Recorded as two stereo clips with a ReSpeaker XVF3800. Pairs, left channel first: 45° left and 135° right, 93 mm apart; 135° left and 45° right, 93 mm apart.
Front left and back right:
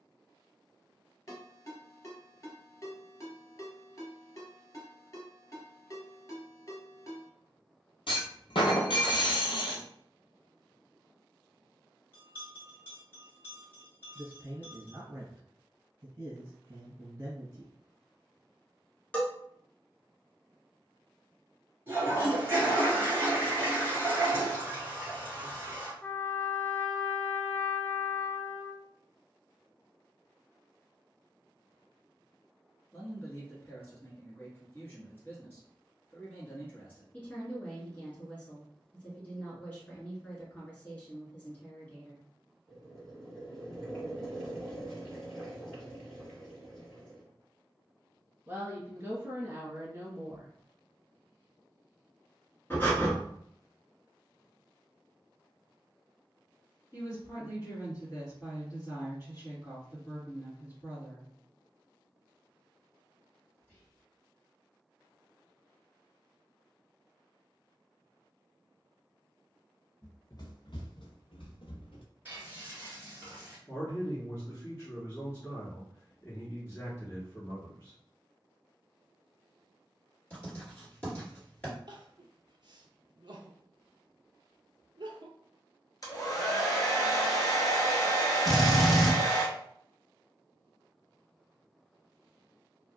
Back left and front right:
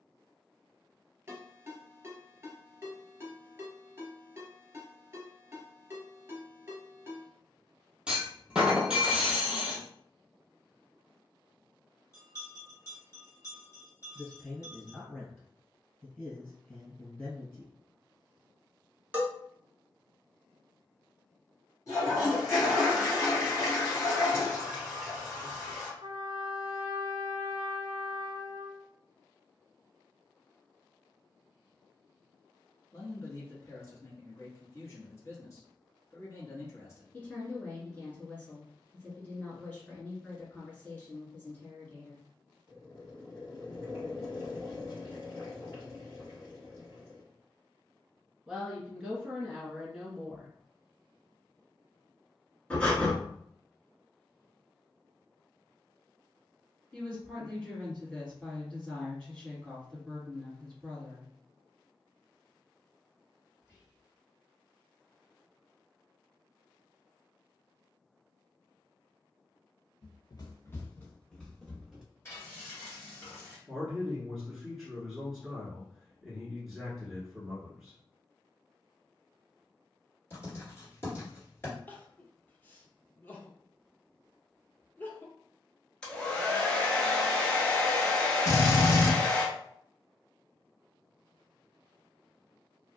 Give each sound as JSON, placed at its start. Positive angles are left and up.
{"t": 1.3, "sound": "a ringtone", "azimuth_deg": 5, "distance_m": 1.2}
{"t": 8.1, "sound": "a clunk", "azimuth_deg": 35, "distance_m": 0.7}
{"t": 12.1, "sound": "a bell", "azimuth_deg": 100, "distance_m": 1.5}
{"t": 14.2, "sound": "a man speaking", "azimuth_deg": -165, "distance_m": 1.6}
{"t": 19.1, "sound": "a bell", "azimuth_deg": -5, "distance_m": 0.9}
{"t": 21.9, "sound": "a toilet flushing", "azimuth_deg": 170, "distance_m": 1.5}
{"t": 26.0, "sound": "a trumpet", "azimuth_deg": -35, "distance_m": 0.8}
{"t": 32.9, "sound": "a man speaking", "azimuth_deg": 100, "distance_m": 1.3}
{"t": 37.1, "sound": "a woman speaking", "azimuth_deg": 90, "distance_m": 1.2}
{"t": 42.7, "sound": "boiling", "azimuth_deg": 125, "distance_m": 1.7}
{"t": 48.5, "sound": "a woman speaking", "azimuth_deg": -115, "distance_m": 1.2}
{"t": 52.7, "sound": "breathing", "azimuth_deg": 70, "distance_m": 0.8}
{"t": 56.9, "sound": "a woman speaking", "azimuth_deg": 40, "distance_m": 1.8}
{"t": 63.6, "sound": "whispering", "azimuth_deg": 15, "distance_m": 1.5}
{"t": 70.0, "sound": "running footsteps", "azimuth_deg": 105, "distance_m": 0.6}
{"t": 72.2, "sound": "frying", "azimuth_deg": 170, "distance_m": 1.5}
{"t": 73.7, "sound": "a man speaking", "azimuth_deg": 40, "distance_m": 1.1}
{"t": 80.3, "sound": "writing", "azimuth_deg": 100, "distance_m": 1.9}
{"t": 81.9, "sound": "crying", "azimuth_deg": -155, "distance_m": 0.5}
{"t": 86.0, "sound": "a hair dryer", "azimuth_deg": 60, "distance_m": 0.8}
{"t": 88.5, "sound": "a drill", "azimuth_deg": 130, "distance_m": 0.8}